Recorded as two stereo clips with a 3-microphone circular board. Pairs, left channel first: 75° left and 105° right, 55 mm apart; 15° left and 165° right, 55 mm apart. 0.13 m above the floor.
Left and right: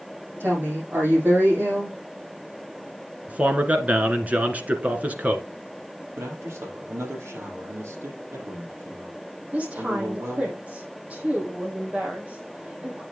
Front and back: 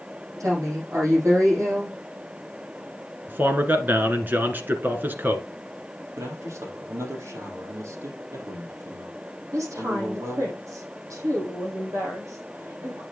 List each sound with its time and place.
0.4 s a woman speaking: 155° right, 6 m
3.3 s a man speaking: 150° right, 1.6 m
6.2 s a man speaking: 145° right, 4.5 m
9.5 s a woman speaking: 170° right, 5 m